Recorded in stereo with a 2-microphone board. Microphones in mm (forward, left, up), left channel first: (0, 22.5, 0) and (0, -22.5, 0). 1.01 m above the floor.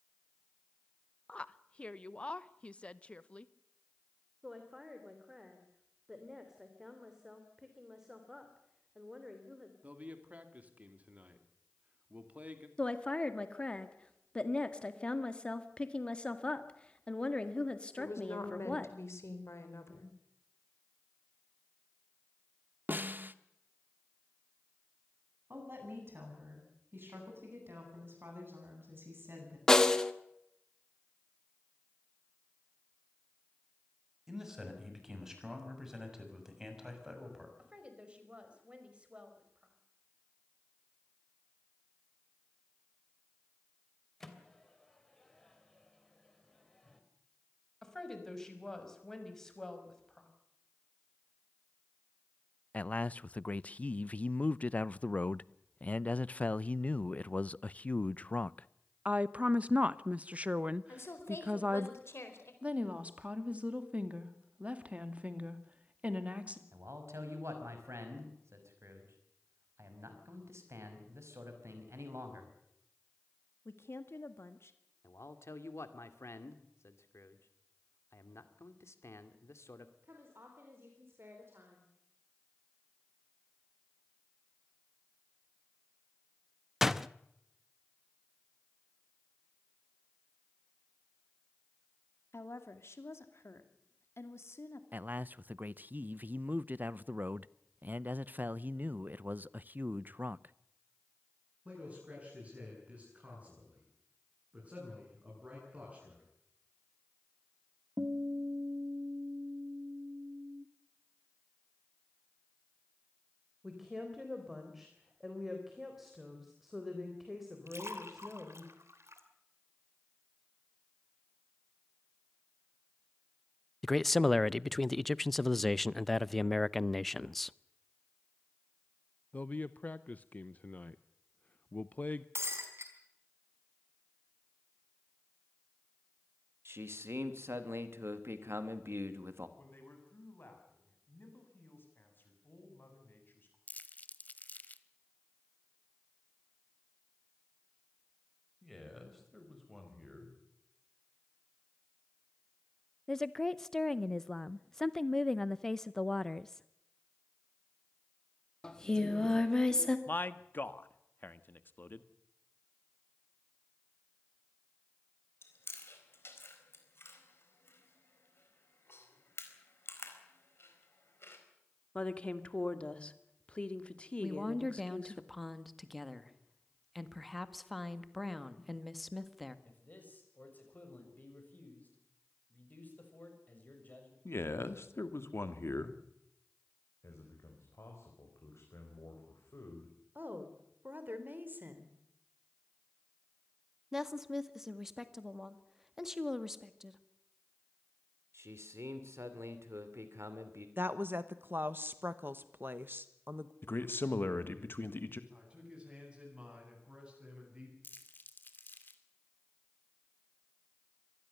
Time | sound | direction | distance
1.3 | a woman speaking | 25° left (ahead or behind) | 1.0 m
4.4 | a woman speaking | 10° right (ahead or behind) | 3 m
9.8 | a man speaking | 30° right (ahead or behind) | 2.5 m
12.8 | a woman speaking | 25° left (ahead or behind) | 1.6 m
18.0 | a woman speaking | 85° left | 4.5 m
22.9 | a snare drum | 45° right (ahead or behind) | 1.0 m
25.5 | a woman speaking | 55° right (ahead or behind) | 9.5 m
29.7 | a snare drum | 15° left (ahead or behind) | 1.4 m
34.3 | a man speaking | 10° right (ahead or behind) | 7 m
37.6 | a woman speaking | 25° right (ahead or behind) | 5 m
44.2 | a microwave | 10° left (ahead or behind) | 3 m
47.8 | a woman speaking | 10° left (ahead or behind) | 5 m
52.7 | a man speaking | 30° left (ahead or behind) | 0.5 m
59.0 | a woman speaking | 30° right (ahead or behind) | 0.9 m
60.9 | a woman speaking | 65° left (ahead or behind) | 4.5 m
62.6 | a woman speaking | 30° right (ahead or behind) | 2.5 m
66.7 | a man speaking | 85° right | 5 m
73.7 | a woman speaking | 70° left (ahead or behind) | 1.5 m
75.0 | a man speaking | 85° left | 2.5 m
80.0 | a woman speaking | 60° right (ahead or behind) | 4.5 m
86.8 | a door slam | 5° right (ahead or behind) | 0.7 m
92.3 | a woman speaking | 70° left (ahead or behind) | 2.5 m
94.9 | a man speaking | 40° right (ahead or behind) | 0.6 m
101.7 | a man speaking | 35° right (ahead or behind) | 9.5 m
108.0 | a guitar | 60° right (ahead or behind) | 1.4 m
113.6 | a woman speaking | 5° right (ahead or behind) | 3.5 m
117.7 | a splash | 85° right | 2.5 m
123.8 | a man speaking | 5° left (ahead or behind) | 0.5 m
129.3 | a man speaking | 35° left (ahead or behind) | 0.7 m
132.3 | breaking glass | 70° right (ahead or behind) | 4 m
136.7 | a man speaking | 65° right (ahead or behind) | 2 m
139.6 | a man speaking | 50° left (ahead or behind) | 7 m
143.7 | crumpling | 40° left (ahead or behind) | 1.3 m
148.6 | a man speaking | 5° left (ahead or behind) | 5.5 m
153.1 | a woman speaking | 10° left (ahead or behind) | 0.6 m
158.6 | singing | 15° left (ahead or behind) | 2 m
160.1 | a man speaking | 45° left (ahead or behind) | 1.3 m
165.4 | chewing | 60° left (ahead or behind) | 4 m
171.9 | a woman speaking | 25° left (ahead or behind) | 1.9 m
174.2 | a woman speaking | centre (ahead or behind) | 1.8 m
179.7 | a man speaking | 40° left (ahead or behind) | 6.5 m
184.2 | a man speaking | 70° left (ahead or behind) | 1.9 m
187.0 | a man speaking | 85° left | 5 m
190.2 | a woman speaking | 45° right (ahead or behind) | 3.5 m
193.9 | a woman speaking | 10° right (ahead or behind) | 1.9 m
198.3 | a man speaking | 80° right | 2.5 m
200.8 | a woman speaking | 50° right (ahead or behind) | 1.2 m
203.6 | a man speaking | 50° left (ahead or behind) | 1.5 m
205.3 | a man speaking | 20° right (ahead or behind) | 10 m
207.8 | crumpling | 45° left (ahead or behind) | 3 m